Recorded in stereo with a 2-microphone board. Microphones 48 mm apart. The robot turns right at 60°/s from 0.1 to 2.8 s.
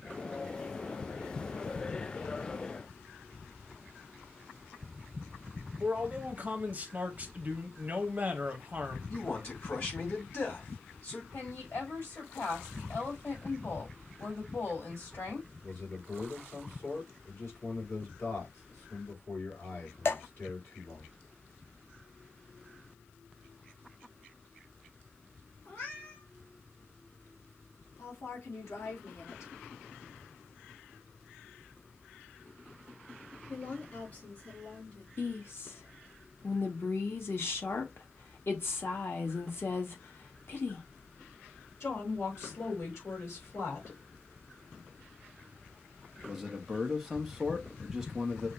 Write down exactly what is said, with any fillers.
For although common snarks do no manner of harm. You want to crush me to death. Sir, can ye ever surpass the elephant in bulk, or the bull in strength? Was it a bird of some sort, or just one of those dots that swim before your eyes when you stare too long? How far can you drive me in it? Your long absence had alarmed him. Peace. When the breeze is sharp, it sighs and says, pity. John walked slowly toward his flat. Was it a bird of some sort, or just one of the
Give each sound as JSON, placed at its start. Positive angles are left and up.
{"t": 5.8, "sound": "a man speaking", "side_deg": -30, "distance_m": 0.8}
{"t": 9.1, "sound": "a man speaking", "side_deg": 45, "distance_m": 2.5}
{"t": 11.3, "sound": "a woman speaking", "side_deg": 55, "distance_m": 4.0}
{"t": 15.6, "sound": "a man speaking", "side_deg": 60, "distance_m": 2.5}
{"t": 20.1, "sound": "dripping", "side_deg": 55, "distance_m": 0.6}
{"t": 25.6, "sound": "a cat meowing", "side_deg": 60, "distance_m": 3.0}
{"t": 28.0, "sound": "a woman speaking", "side_deg": 70, "distance_m": 1.6}
{"t": 33.5, "sound": "a woman speaking", "side_deg": 40, "distance_m": 3.0}
{"t": 35.2, "sound": "a woman speaking", "side_deg": 55, "distance_m": 1.1}
{"t": 41.8, "sound": "a woman speaking", "side_deg": 65, "distance_m": 3.0}
{"t": 46.2, "sound": "a man speaking", "side_deg": -5, "distance_m": 0.9}